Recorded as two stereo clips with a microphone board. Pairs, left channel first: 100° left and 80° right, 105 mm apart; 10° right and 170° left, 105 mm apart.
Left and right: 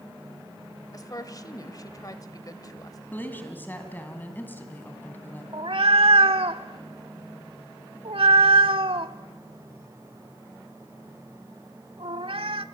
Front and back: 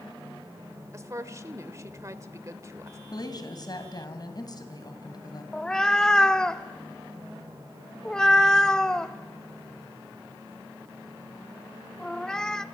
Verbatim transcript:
As far as she knew, she tried to be good to us. Alicia sat down and instantly opened her letter.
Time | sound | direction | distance
0.9 | a woman speaking | 125° left | 1.7 m
3.1 | a woman speaking | 30° left | 2.5 m
5.5 | a cat meowing | 95° right | 0.8 m